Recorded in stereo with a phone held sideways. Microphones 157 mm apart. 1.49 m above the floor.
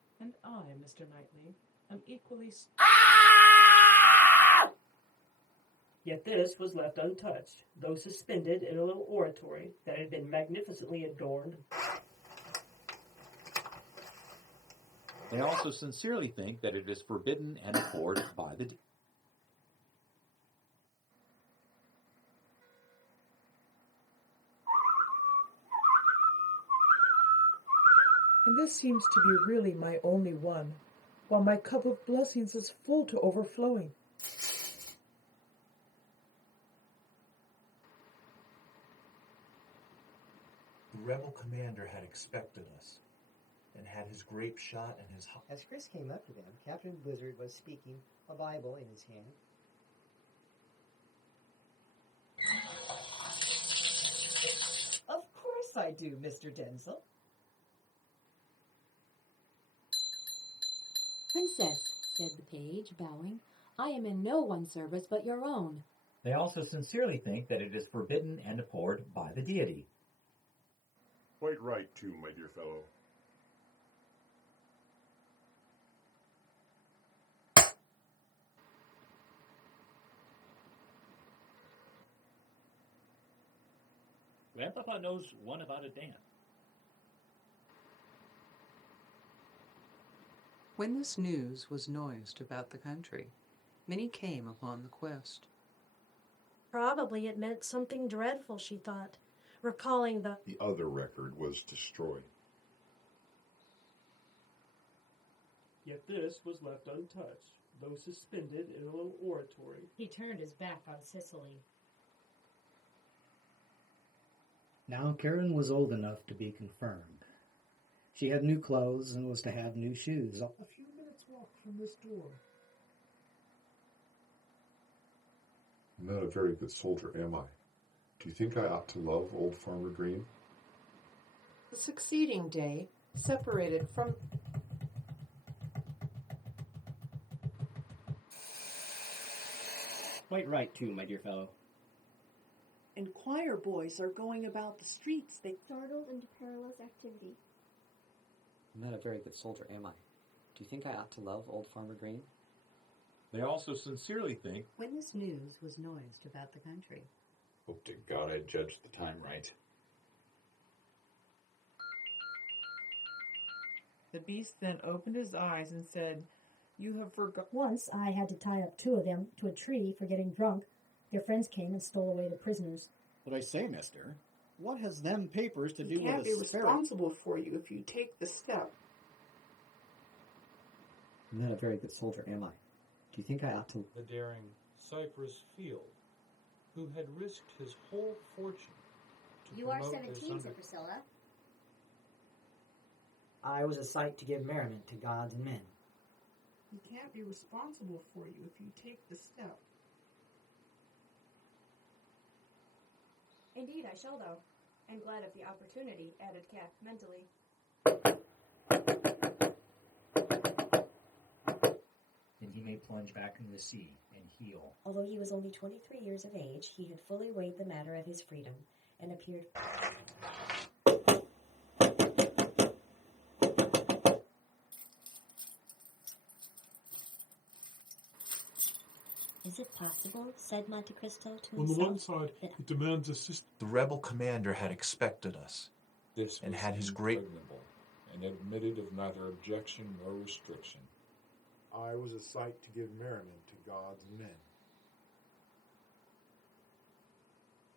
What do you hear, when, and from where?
0.2 s a woman speaking: 50° left (ahead or behind), 1.3 m
2.8 s a scream: 10° left (ahead or behind), 0.7 m
6.0 s a man speaking: 75° left (ahead or behind), 1.2 m
11.7 s a zipper: 20° left (ahead or behind), 1.3 m
15.3 s a man speaking: 30° right (ahead or behind), 0.6 m
17.7 s a cough: 25° right (ahead or behind), 0.7 m
24.7 s a bird: 45° right (ahead or behind), 0.8 m
28.5 s a woman speaking: 80° left, 0.8 m
34.2 s an explosion: 25° left (ahead or behind), 1.3 m
40.9 s a man speaking: 70° left (ahead or behind), 1.1 m
45.5 s a man speaking: 50° left (ahead or behind), 1.3 m
52.4 s a running tap: 30° left (ahead or behind), 0.5 m
55.1 s a woman speaking: 45° left (ahead or behind), 1.4 m
59.9 s a bell: 30° right (ahead or behind), 0.8 m
61.3 s a woman speaking: 30° left (ahead or behind), 0.7 m
66.2 s a man speaking: 50° left (ahead or behind), 1.4 m
71.4 s a man speaking: 20° right (ahead or behind), 0.7 m
77.6 s a clap: 30° left (ahead or behind), 0.9 m
84.5 s a man speaking: 50° right (ahead or behind), 0.6 m
90.8 s a woman speaking: centre (ahead or behind), 0.6 m
96.7 s a woman speaking: 5° left (ahead or behind), 0.9 m
100.5 s a man speaking: 60° left (ahead or behind), 1.2 m
105.8 s a man speaking: 35° left (ahead or behind), 1.1 m
110.0 s a woman speaking: 45° left (ahead or behind), 1.4 m
114.9 s a man speaking: 60° right (ahead or behind), 0.5 m
120.6 s a woman speaking: 65° left (ahead or behind), 1.3 m
126.0 s a man speaking: 60° right (ahead or behind), 0.9 m
131.7 s a woman speaking: 30° right (ahead or behind), 0.9 m
133.1 s tapping: 20° left (ahead or behind), 1.5 m
138.3 s a hiss: 80° left, 0.7 m
140.3 s a man speaking: 55° left (ahead or behind), 1.4 m
143.0 s a woman speaking: 55° right (ahead or behind), 0.7 m
145.6 s a woman speaking: 50° left (ahead or behind), 0.6 m
148.7 s a man speaking: 35° right (ahead or behind), 0.5 m
153.3 s a man speaking: 35° right (ahead or behind), 0.7 m
154.8 s a woman speaking: 50° left (ahead or behind), 1.2 m
157.7 s a man speaking: 55° left (ahead or behind), 1.1 m
161.8 s a ringtone: 30° right (ahead or behind), 0.7 m
164.1 s a woman speaking: 55° left (ahead or behind), 0.5 m
167.5 s a woman speaking: 50° left (ahead or behind), 1.4 m
173.3 s a man speaking: 50° right (ahead or behind), 0.5 m
175.8 s a woman speaking: 50° left (ahead or behind), 1.0 m
181.3 s a man speaking: 45° left (ahead or behind), 1.4 m
183.9 s a man speaking: 40° right (ahead or behind), 1.0 m
189.5 s a woman speaking: 75° left (ahead or behind), 0.9 m
193.4 s a man speaking: 40° left (ahead or behind), 1.0 m
196.7 s a woman speaking: 50° right (ahead or behind), 1.1 m
203.6 s a woman speaking: 60° right (ahead or behind), 0.9 m
207.8 s knocking: 10° left (ahead or behind), 0.6 m
212.4 s a man speaking: 75° left (ahead or behind), 1.2 m
214.8 s a woman speaking: 45° left (ahead or behind), 1.2 m
219.6 s footsteps: 20° right (ahead or behind), 1.7 m; by 220.7 s centre (ahead or behind), 1.5 m
220.9 s knocking: 45° right (ahead or behind), 0.6 m
224.7 s keys jangling: 30° left (ahead or behind), 0.6 m
229.4 s a woman speaking: 45° left (ahead or behind), 0.7 m
231.6 s a man speaking: 45° left (ahead or behind), 1.2 m
233.6 s a man speaking: 5° left (ahead or behind), 0.8 m
236.2 s a man speaking: 40° left (ahead or behind), 1.1 m
241.7 s a man speaking: 55° left (ahead or behind), 1.0 m